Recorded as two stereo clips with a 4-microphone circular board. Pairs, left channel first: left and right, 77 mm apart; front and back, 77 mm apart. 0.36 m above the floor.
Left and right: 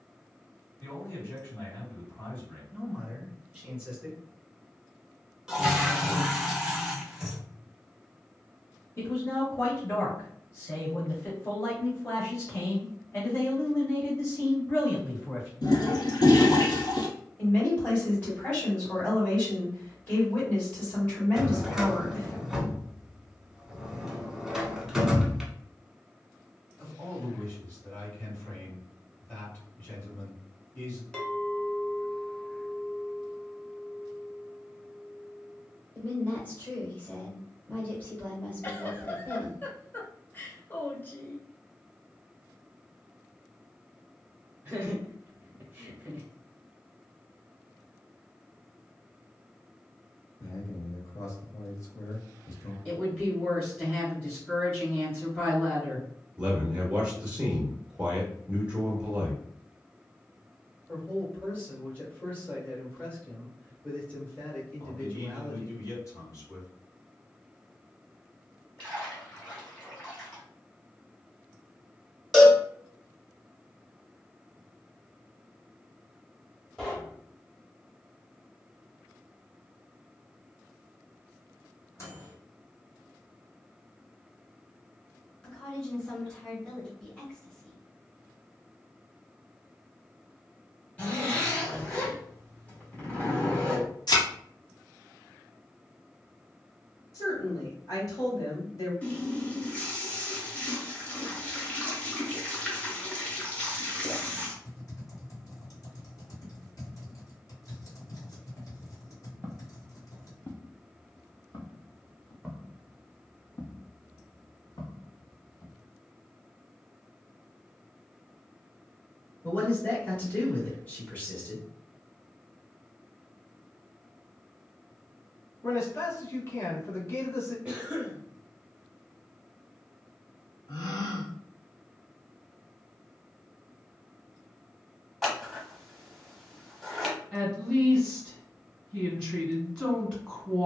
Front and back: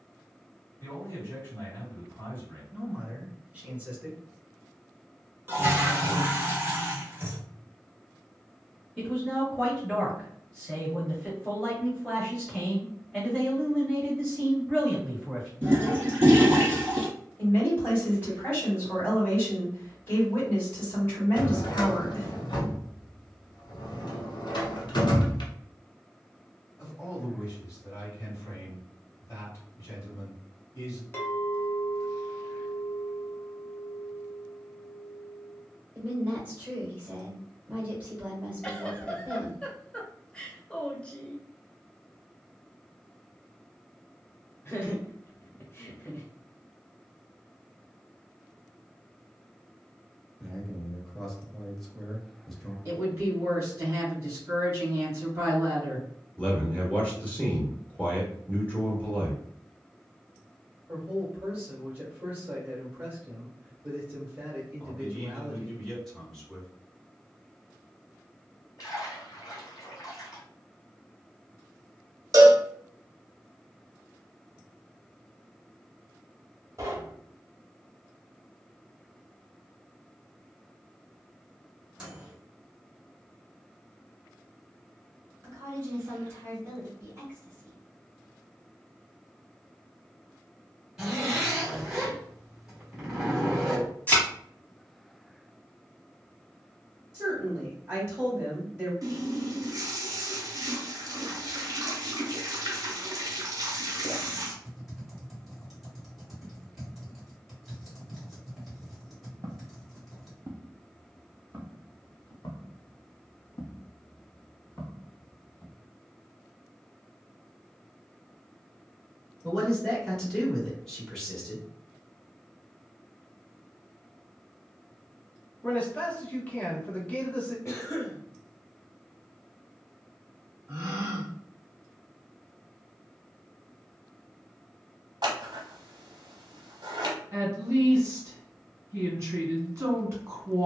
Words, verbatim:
The only objection I have to the prize ring... No, Mother, she insisted. It was now quite dark, save when the fitful lightning flashes came, and they illuminated the scene brilliantly for a few minutes. In many places, depressions or elevation gave witness to some tremendous power. Of all the wishes that I can frame, that, gentlemen, is... When that's true, he said, my gypsy blood must be awfully thin. Oh, gee. Diagonally across the wide square was drawn. It would be worse to have a discouraging answer by letter. Levin had watched the scene, quiet, neutral, and polite. Her whole person, which at first sight had impressed him, with its emphatic individuality. I'll be even with you yet, Tom Swift. A cottage in some retired village would be ecstasy. Certainly. I told them there... But what has that got to do with it? She persisted. Run as fast as you can for the gate of the city. At least, he entreated, don't quarrel.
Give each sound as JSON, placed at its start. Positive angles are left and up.
{"t": 0.8, "sound": "a man speaking", "azimuth_deg": 40, "distance_m": 1.9}
{"t": 2.7, "sound": "a man speaking", "azimuth_deg": -145, "distance_m": 1.1}
{"t": 5.5, "sound": "a toilet flushing", "azimuth_deg": -160, "distance_m": 0.7}
{"t": 9.0, "sound": "a man speaking", "azimuth_deg": 75, "distance_m": 1.2}
{"t": 15.6, "sound": "a toilet flushing", "azimuth_deg": 115, "distance_m": 1.2}
{"t": 17.4, "sound": "a woman speaking", "azimuth_deg": 40, "distance_m": 1.7}
{"t": 21.4, "sound": "a drawer", "azimuth_deg": -5, "distance_m": 0.8}
{"t": 26.8, "sound": "a man speaking", "azimuth_deg": 30, "distance_m": 1.8}
{"t": 31.1, "sound": "a clink", "azimuth_deg": 20, "distance_m": 0.9}
{"t": 36.0, "sound": "a woman speaking", "azimuth_deg": 130, "distance_m": 1.6}
{"t": 38.6, "sound": "a giggle", "azimuth_deg": 65, "distance_m": 0.5}
{"t": 44.6, "sound": "laughter", "azimuth_deg": -45, "distance_m": 1.0}
{"t": 50.4, "sound": "a man speaking", "azimuth_deg": 85, "distance_m": 1.0}
{"t": 52.9, "sound": "a woman speaking", "azimuth_deg": 160, "distance_m": 1.6}
{"t": 56.4, "sound": "a man speaking", "azimuth_deg": -45, "distance_m": 0.8}
{"t": 60.9, "sound": "a man speaking", "azimuth_deg": 135, "distance_m": 1.4}
{"t": 64.8, "sound": "a man speaking", "azimuth_deg": 85, "distance_m": 1.9}
{"t": 68.8, "sound": "a splash", "azimuth_deg": 15, "distance_m": 1.3}
{"t": 72.3, "sound": "a cowbell", "azimuth_deg": 180, "distance_m": 0.9}
{"t": 76.8, "sound": "knocking", "azimuth_deg": 170, "distance_m": 1.0}
{"t": 82.0, "sound": "a microwave", "azimuth_deg": 110, "distance_m": 1.1}
{"t": 85.4, "sound": "a woman speaking", "azimuth_deg": 170, "distance_m": 1.6}
{"t": 91.0, "sound": "a zipper", "azimuth_deg": 115, "distance_m": 1.3}
{"t": 94.1, "sound": "a thud", "azimuth_deg": 70, "distance_m": 0.9}
{"t": 97.1, "sound": "a woman speaking", "azimuth_deg": 105, "distance_m": 1.3}
{"t": 99.0, "sound": "a running tap", "azimuth_deg": 155, "distance_m": 0.8}
{"t": 104.7, "sound": "typing on a keyboard", "azimuth_deg": 95, "distance_m": 1.4}
{"t": 109.4, "sound": "footsteps", "azimuth_deg": -150, "distance_m": 0.6}
{"t": 112.4, "sound": "footsteps", "azimuth_deg": -5, "distance_m": 0.9}
{"t": 119.4, "sound": "a man speaking", "azimuth_deg": 75, "distance_m": 1.2}
{"t": 125.6, "sound": "a man speaking", "azimuth_deg": 60, "distance_m": 1.0}
{"t": 127.7, "sound": "a cough", "azimuth_deg": -25, "distance_m": 1.2}
{"t": 130.7, "sound": "a gasp", "azimuth_deg": 115, "distance_m": 1.1}
{"t": 135.2, "sound": "scissors", "azimuth_deg": 180, "distance_m": 0.9}
{"t": 137.3, "sound": "a woman speaking", "azimuth_deg": 160, "distance_m": 1.7}